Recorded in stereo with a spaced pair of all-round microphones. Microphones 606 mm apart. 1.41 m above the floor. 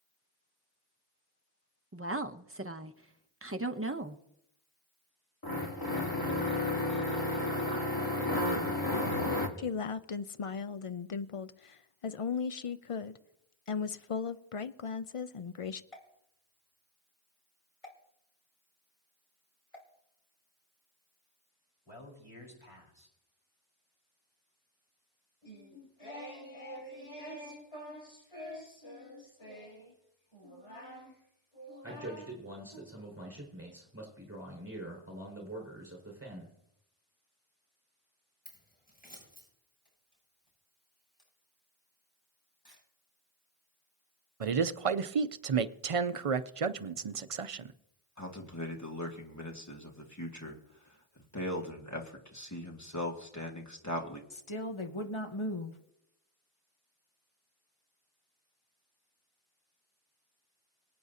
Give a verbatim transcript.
Well, said I, I don't know. She laughed and smiled and dimpled as only she could, and was full of bright glances and gracious. Twelve years passed. I judged at once that some of my shipmates must be drawing near along the borders of the fen. But it is quite a feat to make ten correct judgments in succession. Contemplating the lurking menaces of the future, and failed in an effort to see himself standing stoutly. Still they would not move.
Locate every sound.
1.9 s a woman speaking: 25° right (ahead or behind), 0.7 m
5.4 s a drill: 35° left (ahead or behind), 1.4 m
9.6 s a woman speaking: 60° left (ahead or behind), 0.6 m
15.9 s a pop: 60° left (ahead or behind), 2.5 m
21.9 s a man speaking: 60° left (ahead or behind), 4.5 m
25.4 s singing: 50° left (ahead or behind), 6 m
31.8 s a man speaking: 20° right (ahead or behind), 5 m
38.5 s scissors: 15° left (ahead or behind), 7 m
39.9 s a camera shutter: 40° left (ahead or behind), 8 m
44.4 s a man speaking: 60° right (ahead or behind), 0.6 m
48.2 s a man speaking: 30° left (ahead or behind), 1.6 m
54.3 s a woman speaking: 50° left (ahead or behind), 1.1 m